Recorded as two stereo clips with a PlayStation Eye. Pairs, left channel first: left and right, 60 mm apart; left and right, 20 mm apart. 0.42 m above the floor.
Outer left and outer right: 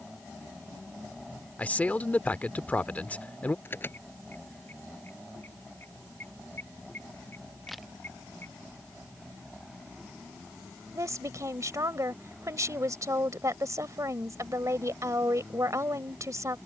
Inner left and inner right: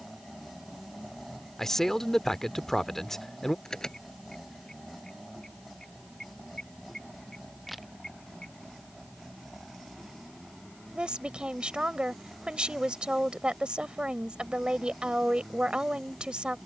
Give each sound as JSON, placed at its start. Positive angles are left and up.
{"t": 1.6, "sound": "a man speaking", "side_deg": 25}
{"t": 3.6, "sound": "an alarm", "side_deg": 35}
{"t": 7.7, "sound": "a camera shutter", "side_deg": 0}
{"t": 10.9, "sound": "a woman speaking", "side_deg": -60}